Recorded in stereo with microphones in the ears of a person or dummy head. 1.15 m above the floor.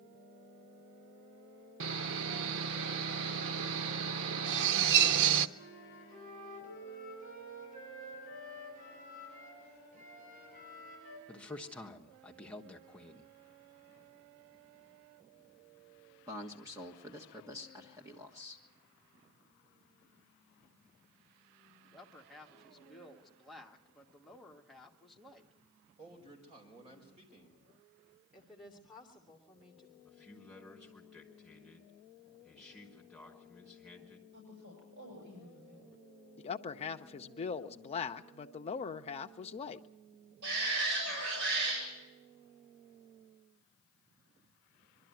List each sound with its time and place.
1.8 s sawing: 70° right (ahead or behind), 0.8 m
5.6 s a flute: 50° right (ahead or behind), 9.5 m
11.3 s a man speaking: 15° left (ahead or behind), 1.2 m
16.3 s a man speaking: 10° right (ahead or behind), 1.6 m
21.8 s a man speaking: 5° left (ahead or behind), 1.5 m
26.0 s a man speaking: 35° right (ahead or behind), 5 m
28.3 s a woman speaking: centre (ahead or behind), 2.5 m
30.1 s a man speaking: 5° left (ahead or behind), 5 m
34.3 s a woman speaking: 70° right (ahead or behind), 6.5 m
36.4 s a man speaking: 35° left (ahead or behind), 0.8 m
40.4 s a shout: 75° right (ahead or behind), 4.5 m